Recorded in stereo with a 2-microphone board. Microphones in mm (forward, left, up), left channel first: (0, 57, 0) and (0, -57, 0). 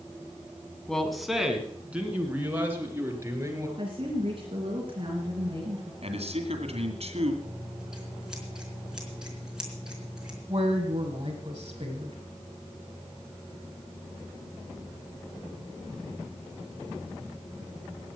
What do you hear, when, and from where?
0.9 s a man speaking: 5° left (ahead or behind), 2.0 m; by 3.7 s 20° right (ahead or behind), 4.5 m
3.8 s a woman speaking: 45° right (ahead or behind), 2.5 m
6.0 s a man speaking: 60° right (ahead or behind), 2.5 m
7.4 s scissors: 5° right (ahead or behind), 4 m
10.5 s a woman speaking: 40° right (ahead or behind), 1.9 m